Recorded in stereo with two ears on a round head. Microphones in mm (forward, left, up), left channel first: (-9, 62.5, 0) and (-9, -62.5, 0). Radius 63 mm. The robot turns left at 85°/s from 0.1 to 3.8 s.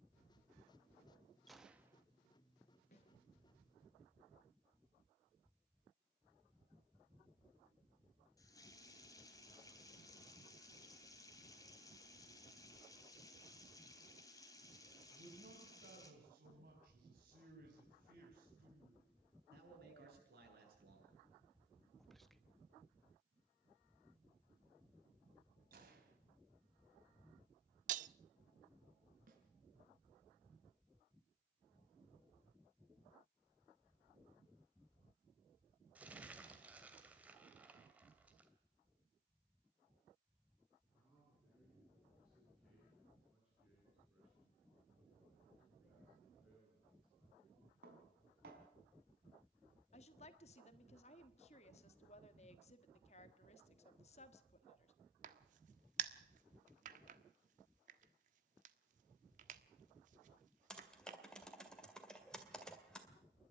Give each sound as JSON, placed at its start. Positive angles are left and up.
{"t": 1.5, "sound": "a gunshot", "side_deg": 0, "distance_m": 1.1}
{"t": 2.9, "sound": "a snare drum", "side_deg": 55, "distance_m": 6.5}
{"t": 8.4, "sound": "a running tap", "side_deg": 25, "distance_m": 3.0}
{"t": 15.1, "sound": "a man speaking", "side_deg": -65, "distance_m": 5.0}
{"t": 19.5, "sound": "a man speaking", "side_deg": -75, "distance_m": 8.5}
{"t": 22.0, "sound": "whispering", "side_deg": 0, "distance_m": 0.9}
{"t": 25.7, "sound": "a gunshot", "side_deg": -65, "distance_m": 3.5}
{"t": 27.9, "sound": "breaking glass", "side_deg": -55, "distance_m": 0.5}
{"t": 29.3, "sound": "a snare drum", "side_deg": -70, "distance_m": 4.5}
{"t": 36.0, "sound": "crumpling", "side_deg": -10, "distance_m": 2.5}
{"t": 40.9, "sound": "a man speaking", "side_deg": -5, "distance_m": 9.5}
{"t": 47.8, "sound": "dishes clattering", "side_deg": -85, "distance_m": 5.0}
{"t": 49.9, "sound": "a woman speaking", "side_deg": 50, "distance_m": 1.4}
{"t": 55.2, "sound": "a crack", "side_deg": -60, "distance_m": 1.4}
{"t": 60.7, "sound": "typing on a keyboard", "side_deg": 5, "distance_m": 2.0}